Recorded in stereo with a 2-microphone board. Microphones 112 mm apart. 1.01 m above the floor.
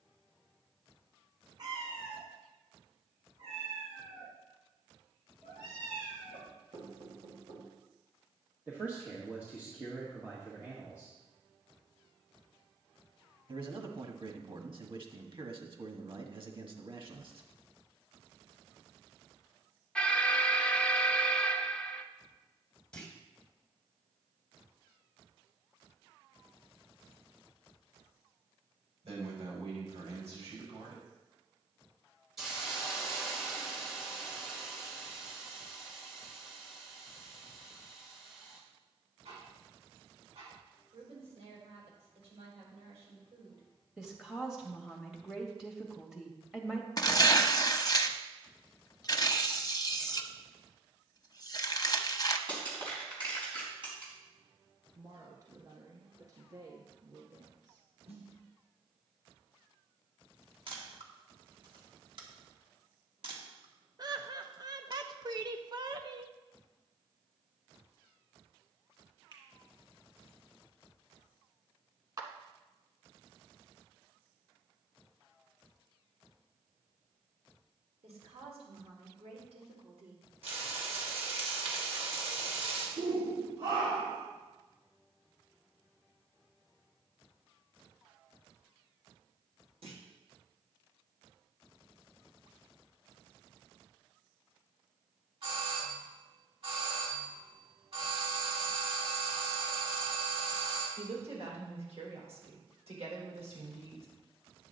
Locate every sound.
1.6 s a cat meowing: 40° right (ahead or behind), 3.5 m; by 6.5 s 70° right (ahead or behind), 8 m
6.7 s knocking: 65° right (ahead or behind), 3 m
8.7 s a man speaking: 15° right (ahead or behind), 1.5 m
13.5 s a man speaking: 55° right (ahead or behind), 1.5 m
19.9 s an alarm: 10° left (ahead or behind), 0.7 m
22.9 s a clunk: 10° left (ahead or behind), 1.3 m
29.0 s a man speaking: 80° right, 5 m
32.4 s a hiss: 5° right (ahead or behind), 1.7 m
39.2 s ticking: 85° right, 5 m
40.9 s a woman speaking: 85° right, 4 m
44.0 s a woman speaking: 5° right (ahead or behind), 1.9 m
47.0 s tearing paper: 35° left (ahead or behind), 0.6 m
52.5 s crushing: 50° right (ahead or behind), 4 m
55.0 s a woman speaking: 45° right (ahead or behind), 1.7 m
58.1 s a snare drum: 80° right, 3.5 m
60.7 s a camera shutter: 55° right (ahead or behind), 1.7 m
64.0 s laughter: 40° right (ahead or behind), 0.8 m
69.3 s a finger snap: 55° right (ahead or behind), 2 m
72.2 s a clap: 35° right (ahead or behind), 1.2 m
78.0 s a woman speaking: 75° right (ahead or behind), 3 m
80.4 s frying: 70° right (ahead or behind), 2 m
83.0 s a shout: 80° right, 3 m
89.8 s a clunk: 65° right (ahead or behind), 1.8 m
95.4 s a doorbell: 65° right (ahead or behind), 4 m
101.0 s a woman speaking: 80° right, 4 m